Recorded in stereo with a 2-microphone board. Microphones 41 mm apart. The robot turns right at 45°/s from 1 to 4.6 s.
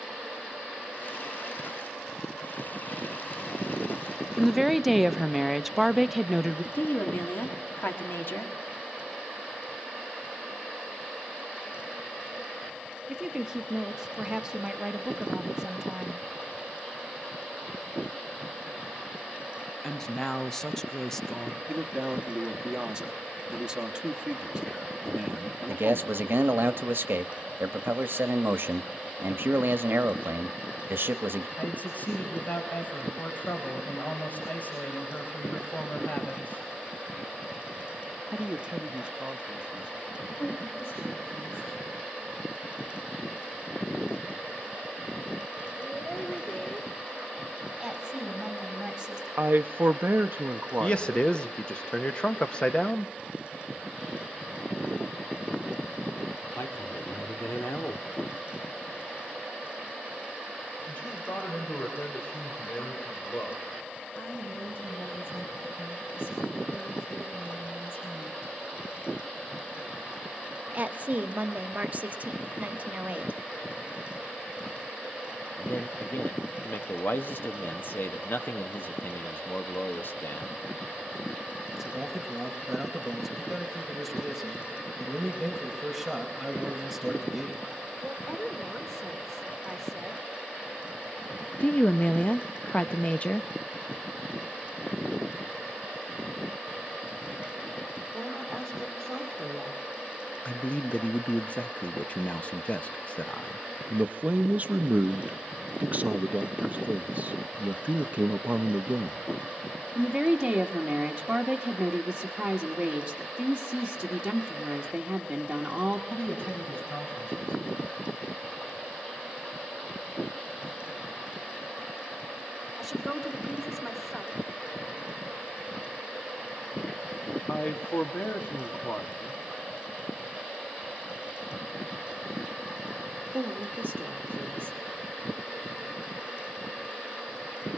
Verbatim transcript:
From the very day of her marriage, Barbaik had noted with... Do you, Amelia? Cried the Major. If you can keep notes, perhaps you might write a book about it sometime. And now such grace gone. He looked down into a piazza, and he saw two figures there, a man and a The gas was again allowed to escape, their propellers set in motion, and purely as an aeroplane, the ship was... I had succeeded without effort or trouble in almost isolating her from her former habits. How do you attend these conferences? Oh, this time, please. I forbear to inquire. Yes, it is. If you just turn your trunk upside down. I thought it might have been an owl. And she's gotten into her head that she must marry from love. I am going to marry as my partner. This is the very truth and my last moment. At sea, Monday, March sixteenth, nineteen oh eight. And then, again, to make the wisest of men say that nothing in his opinion is more glorious than... Take off the cloth, cut out the bones, pick out a key for Mister Gibson, and when we bang for the first shot, I will again start at the beginning. What utter nonsense, I said. Do you, Amelia? Cried the Major. Why not ask it softly then? I believe that he would do exactly what you now suggest, said I. When the flame was removed, Dick saw the doctor's face, and the fear came upon him again. From the very day of her marriage, Barbaik had noted with surprise and rage that things ceased to be done for her as they had been done all... How do you attend these conferences? I shall go to the princess myself. I forbear to inquire. Four, this door, please.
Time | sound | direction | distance
4.4 | a woman speaking | 5° left (ahead or behind) | 0.6 m
6.7 | a woman speaking | 60° left (ahead or behind) | 2 m
13.1 | a woman speaking | 15° right (ahead or behind) | 1.0 m
19.8 | a woman speaking | 15° left (ahead or behind) | 0.8 m
21.7 | a man speaking | 20° right (ahead or behind) | 0.9 m
25.7 | a man speaking | 60° right (ahead or behind) | 1.1 m
31.6 | a man speaking | 50° left (ahead or behind) | 4 m
38.3 | a man speaking | 25° right (ahead or behind) | 0.9 m
40.4 | a woman speaking | 65° left (ahead or behind) | 5.5 m
45.8 | a woman speaking | 30° left (ahead or behind) | 2 m
47.8 | a woman speaking | 15° right (ahead or behind) | 5 m
49.4 | a man speaking | 50° right (ahead or behind) | 0.6 m
50.8 | a man speaking | 25° left (ahead or behind) | 1.0 m
56.5 | a man speaking | 70° left (ahead or behind) | 2.5 m
60.9 | a man speaking | 50° left (ahead or behind) | 3.5 m
64.1 | a woman speaking | 55° left (ahead or behind) | 6.5 m
70.7 | a woman speaking | 35° right (ahead or behind) | 1.2 m
75.6 | a man speaking | 55° left (ahead or behind) | 1.0 m
81.7 | a man speaking | centre (ahead or behind) | 4 m
88.0 | a woman speaking | centre (ahead or behind) | 2.5 m
91.6 | a woman speaking | 35° left (ahead or behind) | 0.5 m
98.1 | a woman speaking | 10° left (ahead or behind) | 2.5 m
100.5 | a man speaking | 35° left (ahead or behind) | 0.7 m
103.9 | a man speaking | 35° right (ahead or behind) | 0.5 m
110.0 | a woman speaking | 10° right (ahead or behind) | 1.4 m
116.1 | a man speaking | 25° left (ahead or behind) | 5 m
122.8 | a woman speaking | centre (ahead or behind) | 2.5 m
127.5 | a man speaking | 60° left (ahead or behind) | 1.6 m
133.3 | a woman speaking | 30° right (ahead or behind) | 1.1 m